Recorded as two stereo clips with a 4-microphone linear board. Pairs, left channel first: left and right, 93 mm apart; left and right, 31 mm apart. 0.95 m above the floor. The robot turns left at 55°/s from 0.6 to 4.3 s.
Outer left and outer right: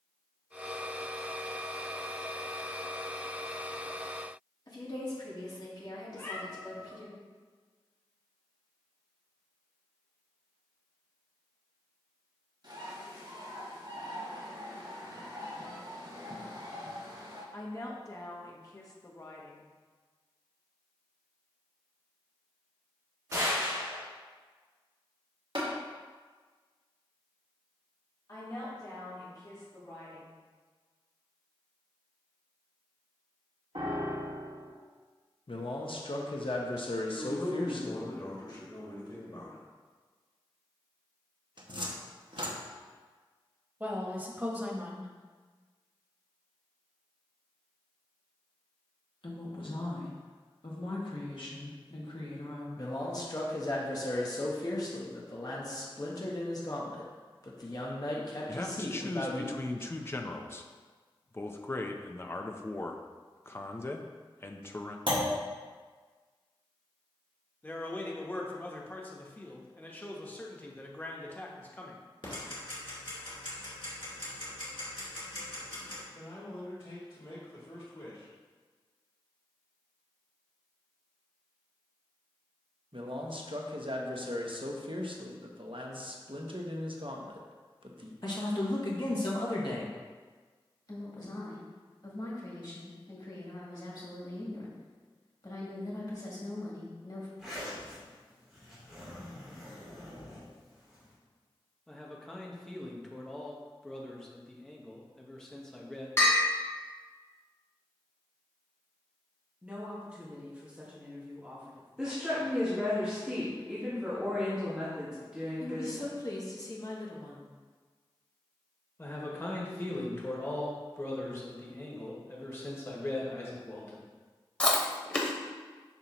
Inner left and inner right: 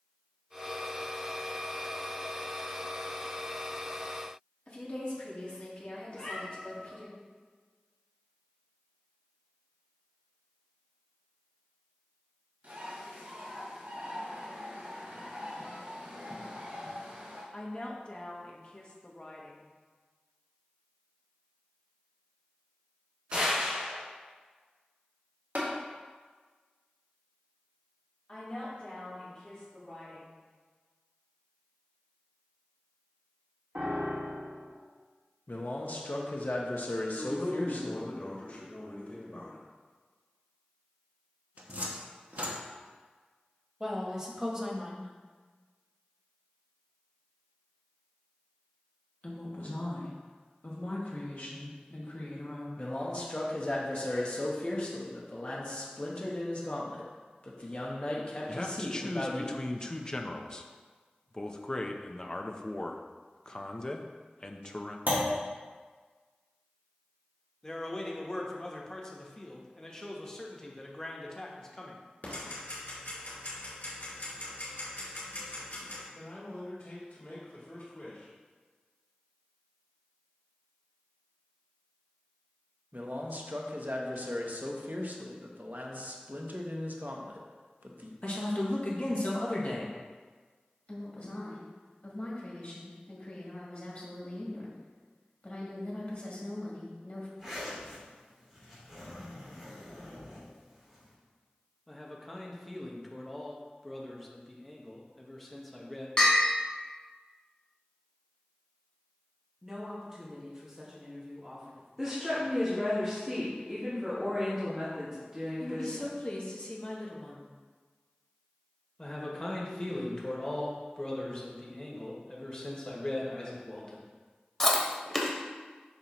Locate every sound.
4.7 s a woman speaking: 45° left (ahead or behind), 1.8 m
6.1 s a cat meowing: 30° left (ahead or behind), 3 m
12.6 s a bird: 55° right (ahead or behind), 1.9 m
17.5 s a woman speaking: 40° left (ahead or behind), 1.0 m
23.3 s a gunshot: 35° right (ahead or behind), 3 m
25.6 s tapping: 75° right (ahead or behind), 1.8 m
28.3 s a woman speaking: 40° left (ahead or behind), 2.5 m
33.8 s a piano: 60° right (ahead or behind), 1.6 m
35.5 s a man speaking: 70° left (ahead or behind), 0.7 m
37.1 s a man speaking: 45° left (ahead or behind), 1.6 m
41.6 s a cupboard door: 60° right (ahead or behind), 0.8 m
43.8 s a woman speaking: 20° right (ahead or behind), 1.0 m
49.2 s a woman speaking: 65° left (ahead or behind), 1.5 m
52.8 s a man speaking: 45° left (ahead or behind), 0.9 m
58.5 s a man speaking: 25° left (ahead or behind), 0.5 m
65.1 s a clunk: 70° right (ahead or behind), 1.3 m
67.6 s a man speaking: 20° left (ahead or behind), 0.9 m
72.2 s ticking: 65° left (ahead or behind), 2.5 m
76.2 s a man speaking: 75° left (ahead or behind), 2.5 m
82.9 s a man speaking: 70° right (ahead or behind), 0.8 m
88.2 s a man speaking: 50° left (ahead or behind), 1.3 m
90.9 s a woman speaking: 50° left (ahead or behind), 2 m
97.4 s a zipper: 5° right (ahead or behind), 3 m
101.9 s a man speaking: 5° left (ahead or behind), 1.0 m
106.2 s a bell: 30° left (ahead or behind), 2 m
109.6 s a woman speaking: 15° right (ahead or behind), 1.5 m
112.0 s a woman speaking: 10° right (ahead or behind), 1.5 m
115.6 s a woman speaking: 40° left (ahead or behind), 1.1 m
119.0 s a man speaking: 25° left (ahead or behind), 1.3 m
124.6 s chewing: 10° left (ahead or behind), 0.9 m